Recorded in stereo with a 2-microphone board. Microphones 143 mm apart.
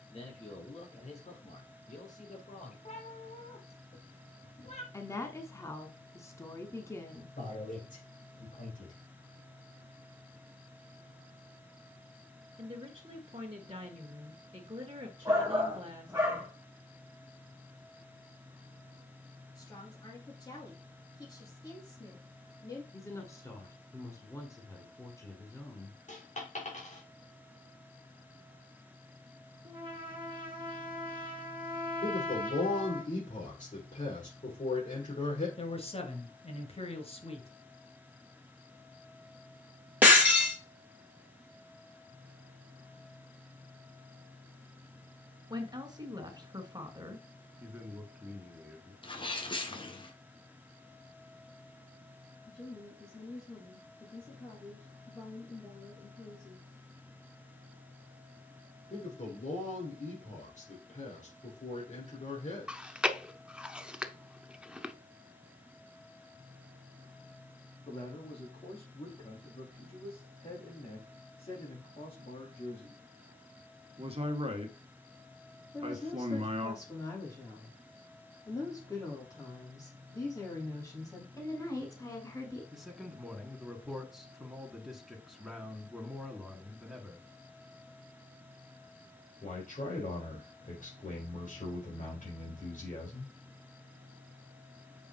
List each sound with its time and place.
0.1 s a man speaking: 45° left (ahead or behind), 4.5 m; by 2.8 s 65° left (ahead or behind), 3.5 m
2.9 s a cat meowing: 50° left (ahead or behind), 2.5 m
4.9 s a woman speaking: 20° left (ahead or behind), 1.1 m
7.4 s a man speaking: 65° left (ahead or behind), 5.5 m
12.6 s a woman speaking: 40° right (ahead or behind), 1.3 m
15.2 s a shout: 20° right (ahead or behind), 4 m
19.6 s a woman speaking: 25° left (ahead or behind), 5 m
22.9 s a woman speaking: 20° left (ahead or behind), 1.6 m
26.1 s a dropped coin: 60° left (ahead or behind), 4 m
29.6 s a trumpet: 35° right (ahead or behind), 3 m
32.0 s a man speaking: 60° left (ahead or behind), 6 m
35.6 s a man speaking: 45° left (ahead or behind), 1.7 m
40.0 s breaking glass: 10° right (ahead or behind), 3 m
45.5 s a woman speaking: 30° right (ahead or behind), 1.5 m
47.6 s a man speaking: 15° right (ahead or behind), 1.7 m
49.0 s a sneeze: 35° left (ahead or behind), 1.6 m
52.5 s a woman speaking: 20° left (ahead or behind), 3.5 m
58.9 s a man speaking: 60° left (ahead or behind), 5 m
62.7 s chewing: 5° right (ahead or behind), 0.6 m
67.9 s a man speaking: 40° left (ahead or behind), 4.5 m
74.0 s a man speaking: 45° right (ahead or behind), 1.4 m
75.7 s a woman speaking: 25° left (ahead or behind), 4.5 m
81.3 s a woman speaking: 25° left (ahead or behind), 1.5 m
82.7 s a man speaking: 5° right (ahead or behind), 1.8 m
89.4 s a man speaking: 65° left (ahead or behind), 4 m